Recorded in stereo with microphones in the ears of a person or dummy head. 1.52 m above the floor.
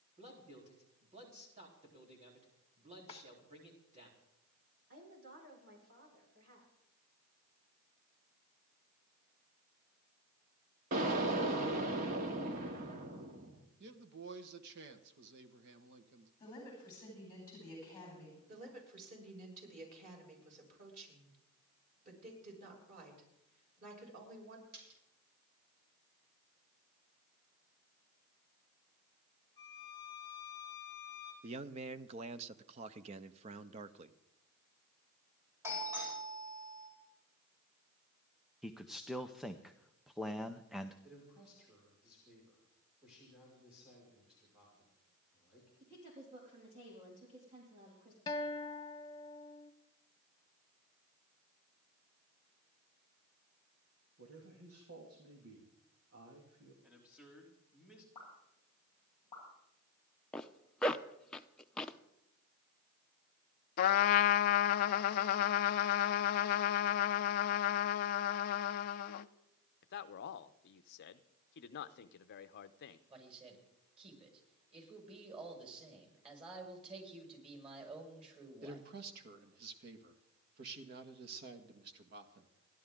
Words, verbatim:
Blood built it. Blood stopped the building of it. Blood shall bring it down. I am the daughter of my father, perhaps. Give the boys a chance, was Abraham Lincoln's. The limit for sending into the academy, the limit for sending into the academy was approaching. But Dick did not write, and I could only wonder. The young man glanced at the clock again and frowned darkly. He could still think, plan, and... It impressed her in his favor, for she nodded aside to Mister Hoffman. Like? He picked up his book from the table and took his pencil out of Christopher. Whatever his faults may be, I feel... An absurd mis... If that were all, the youth said, he did not think it a very hard thing. But he said, keep it. It will be all the same, as I will take you to be my own true wife. It impressed her in his favor, for she nodded aside to Mister Boffin.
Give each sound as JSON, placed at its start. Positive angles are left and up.
{"t": 0.2, "sound": "a man speaking", "side_deg": -40, "distance_m": 4.0}
{"t": 3.1, "sound": "a drawer", "side_deg": 30, "distance_m": 1.9}
{"t": 4.9, "sound": "a woman speaking", "side_deg": -80, "distance_m": 5.5}
{"t": 10.9, "sound": "an explosion", "side_deg": -45, "distance_m": 2.0}
{"t": 13.8, "sound": "a man speaking", "side_deg": -60, "distance_m": 1.6}
{"t": 16.4, "sound": "a woman speaking", "side_deg": 20, "distance_m": 10.0}
{"t": 18.5, "sound": "a woman speaking", "side_deg": -40, "distance_m": 6.5}
{"t": 24.7, "sound": "a splash", "side_deg": -65, "distance_m": 4.5}
{"t": 29.6, "sound": "a violin", "side_deg": 25, "distance_m": 4.0}
{"t": 31.4, "sound": "a man speaking", "side_deg": -30, "distance_m": 0.8}
{"t": 35.6, "sound": "a doorbell", "side_deg": -15, "distance_m": 9.5}
{"t": 38.6, "sound": "a man speaking", "side_deg": -5, "distance_m": 0.7}
{"t": 41.0, "sound": "a man speaking", "side_deg": -5, "distance_m": 5.5}
{"t": 45.8, "sound": "a woman speaking", "side_deg": -40, "distance_m": 3.0}
{"t": 48.3, "sound": "a guitar", "side_deg": 20, "distance_m": 1.1}
{"t": 54.2, "sound": "a man speaking", "side_deg": -90, "distance_m": 2.5}
{"t": 56.8, "sound": "a man speaking", "side_deg": -5, "distance_m": 3.5}
{"t": 58.1, "sound": "a pop", "side_deg": 20, "distance_m": 10.0}
{"t": 60.3, "sound": "a zipper", "side_deg": 5, "distance_m": 0.7}
{"t": 63.8, "sound": "a trumpet", "side_deg": 50, "distance_m": 0.6}
{"t": 69.8, "sound": "a man speaking", "side_deg": 60, "distance_m": 0.8}
{"t": 73.1, "sound": "a man speaking", "side_deg": -30, "distance_m": 6.0}
{"t": 78.6, "sound": "a man speaking", "side_deg": -55, "distance_m": 1.8}